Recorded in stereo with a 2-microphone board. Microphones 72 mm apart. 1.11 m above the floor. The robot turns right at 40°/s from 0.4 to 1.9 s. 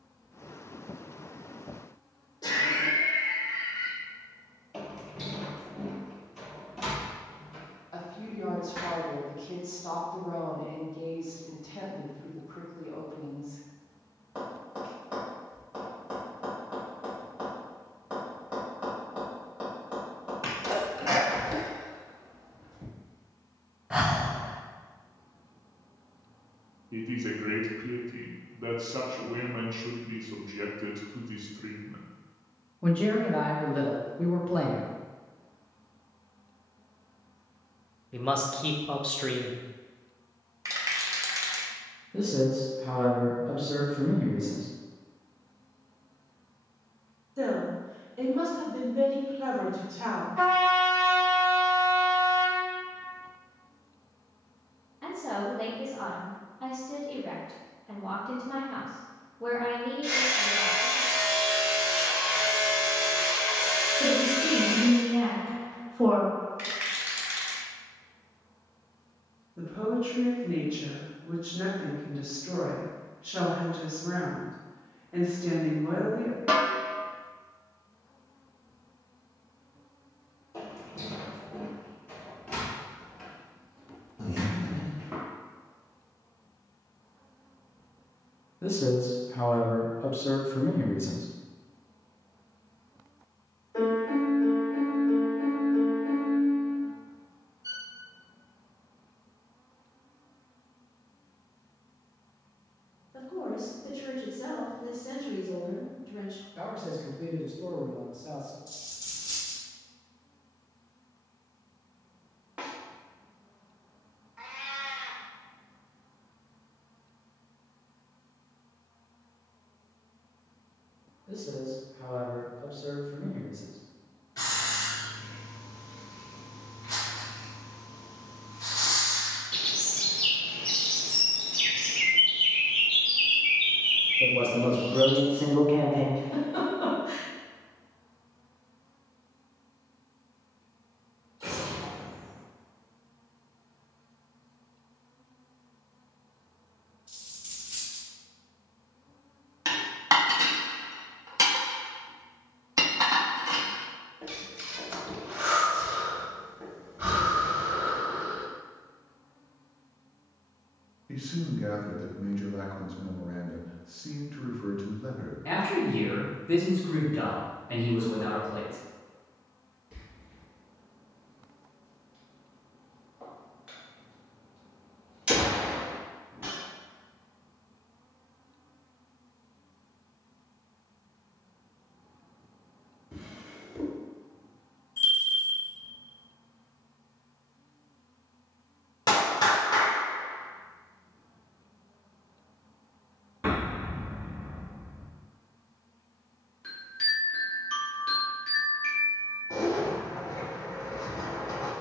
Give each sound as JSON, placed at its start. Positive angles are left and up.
{"t": 2.4, "sound": "laughter", "side_deg": 65, "distance_m": 0.8}
{"t": 4.7, "sound": "footsteps", "side_deg": -5, "distance_m": 1.1}
{"t": 7.9, "sound": "a woman speaking", "side_deg": 70, "distance_m": 1.7}
{"t": 14.3, "sound": "tapping", "side_deg": -20, "distance_m": 1.6}
{"t": 20.4, "sound": "a sneeze", "side_deg": -50, "distance_m": 1.1}
{"t": 23.9, "sound": "breathing", "side_deg": -10, "distance_m": 0.5}
{"t": 26.9, "sound": "a woman speaking", "side_deg": -65, "distance_m": 0.6}
{"t": 32.8, "sound": "a man speaking", "side_deg": 15, "distance_m": 0.6}
{"t": 38.1, "sound": "a man speaking", "side_deg": 15, "distance_m": 0.5}
{"t": 40.6, "sound": "a rattle", "side_deg": -50, "distance_m": 0.5}
{"t": 42.1, "sound": "a man speaking", "side_deg": -10, "distance_m": 0.7}
{"t": 47.4, "sound": "a woman speaking", "side_deg": -40, "distance_m": 1.3}
{"t": 50.4, "sound": "a trumpet", "side_deg": -35, "distance_m": 1.7}
{"t": 55.0, "sound": "a woman speaking", "side_deg": 0, "distance_m": 1.8}
{"t": 60.0, "sound": "hammering", "side_deg": -20, "distance_m": 1.7}
{"t": 64.0, "sound": "a woman speaking", "side_deg": 0, "distance_m": 0.9}
{"t": 66.6, "sound": "a rattle", "side_deg": -25, "distance_m": 1.0}
{"t": 69.6, "sound": "a woman speaking", "side_deg": -25, "distance_m": 1.5}
{"t": 76.5, "sound": "a snare drum", "side_deg": -20, "distance_m": 1.1}
{"t": 80.5, "sound": "footsteps", "side_deg": 45, "distance_m": 2.0}
{"t": 84.2, "sound": "breathing", "side_deg": 50, "distance_m": 1.2}
{"t": 88.6, "sound": "a man speaking", "side_deg": 35, "distance_m": 0.5}
{"t": 93.7, "sound": "a piano", "side_deg": 55, "distance_m": 1.8}
{"t": 97.6, "sound": "a violin", "side_deg": -55, "distance_m": 0.5}
{"t": 103.1, "sound": "a woman speaking", "side_deg": 75, "distance_m": 0.9}
{"t": 106.5, "sound": "a man speaking", "side_deg": -10, "distance_m": 1.6}
{"t": 108.7, "sound": "a dropped coin", "side_deg": 65, "distance_m": 1.7}
{"t": 112.6, "sound": "a snare drum", "side_deg": -20, "distance_m": 1.0}
{"t": 114.4, "sound": "a cat meowing", "side_deg": -15, "distance_m": 0.8}
{"t": 121.3, "sound": "a man speaking", "side_deg": 65, "distance_m": 1.8}
{"t": 124.4, "sound": "a hiss", "side_deg": 55, "distance_m": 1.1}
{"t": 129.5, "sound": "a bird", "side_deg": 15, "distance_m": 0.5}
{"t": 134.2, "sound": "a man speaking", "side_deg": -30, "distance_m": 0.8}
{"t": 136.2, "sound": "a giggle", "side_deg": 75, "distance_m": 1.5}
{"t": 141.4, "sound": "an explosion", "side_deg": -45, "distance_m": 0.7}
{"t": 147.1, "sound": "a dropped coin", "side_deg": -20, "distance_m": 1.0}
{"t": 149.7, "sound": "dishes clattering", "side_deg": -50, "distance_m": 0.5}
{"t": 154.2, "sound": "breathing", "side_deg": -25, "distance_m": 0.7}
{"t": 161.1, "sound": "a man speaking", "side_deg": 0, "distance_m": 0.9}
{"t": 165.4, "sound": "a man speaking", "side_deg": 30, "distance_m": 1.2}
{"t": 169.9, "sound": "a door slam", "side_deg": -15, "distance_m": 1.2}
{"t": 176.3, "sound": "a whoosh", "side_deg": -30, "distance_m": 1.2}
{"t": 183.1, "sound": "a drawer", "side_deg": -15, "distance_m": 0.9}
{"t": 185.0, "sound": "a bell", "side_deg": 35, "distance_m": 0.9}
{"t": 189.1, "sound": "a clap", "side_deg": 70, "distance_m": 0.9}
{"t": 193.4, "sound": "an explosion", "side_deg": -35, "distance_m": 0.7}
{"t": 196.6, "sound": "a chime", "side_deg": 10, "distance_m": 1.2}
{"t": 199.5, "sound": "a zipper", "side_deg": 55, "distance_m": 0.9}